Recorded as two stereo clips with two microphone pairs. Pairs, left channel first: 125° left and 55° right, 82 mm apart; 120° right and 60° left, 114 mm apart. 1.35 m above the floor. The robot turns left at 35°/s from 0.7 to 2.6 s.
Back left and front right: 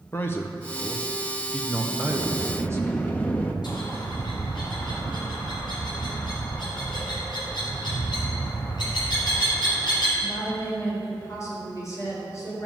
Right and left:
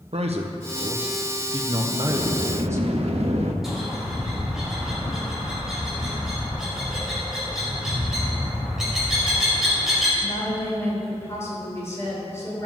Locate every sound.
0.1 s a man speaking: 65° left, 0.9 m; by 3.1 s straight ahead, 0.9 m
2.1 s a sliding door: 75° left, 1.1 m; by 3.5 s 60° left, 1.1 m
3.6 s a bird: 150° left, 4.5 m
10.2 s a woman speaking: 175° left, 5 m